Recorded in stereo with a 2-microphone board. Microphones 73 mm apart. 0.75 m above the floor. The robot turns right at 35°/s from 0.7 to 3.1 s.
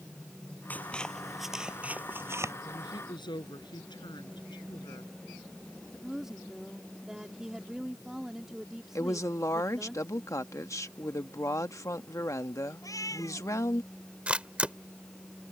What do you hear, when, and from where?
0.7 s scissors: 25° left (ahead or behind); by 2.5 s 40° right (ahead or behind)
2.6 s a woman speaking: 75° left (ahead or behind); by 5.1 s 85° left
5.9 s a woman speaking: 5° right (ahead or behind)
8.9 s a woman speaking: 45° left (ahead or behind)
12.8 s a cat meowing: 50° left (ahead or behind)
14.3 s a camera shutter: 15° right (ahead or behind)